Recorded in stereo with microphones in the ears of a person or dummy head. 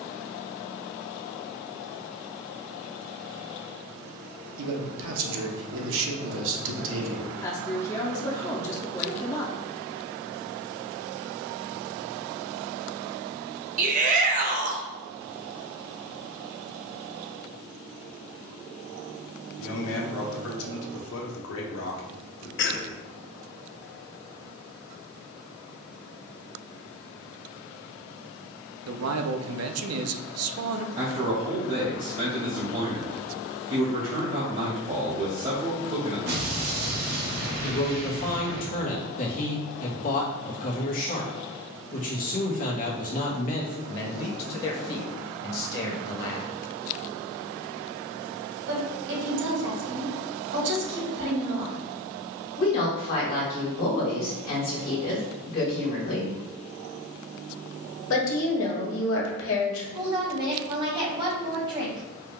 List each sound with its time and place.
4.6 s a man speaking: 80° right, 0.8 m
7.4 s a woman speaking: 20° left (ahead or behind), 0.5 m
13.8 s a shout: 40° right (ahead or behind), 0.7 m
19.6 s a man speaking: 85° left, 1.0 m
22.6 s a cough: 60° left (ahead or behind), 0.6 m
28.9 s a man speaking: 85° right, 0.6 m
31.0 s a man speaking: 40° right (ahead or behind), 1.2 m
36.3 s an explosion: 55° right (ahead or behind), 1.0 m
37.6 s a man speaking: 45° left (ahead or behind), 0.9 m
43.9 s a man speaking: 30° left (ahead or behind), 0.7 m
48.7 s a woman speaking: 60° right (ahead or behind), 1.7 m
52.6 s a woman speaking: 50° left (ahead or behind), 1.5 m
58.1 s a woman speaking: 75° left (ahead or behind), 1.3 m
59.9 s a woman speaking: 25° right (ahead or behind), 1.3 m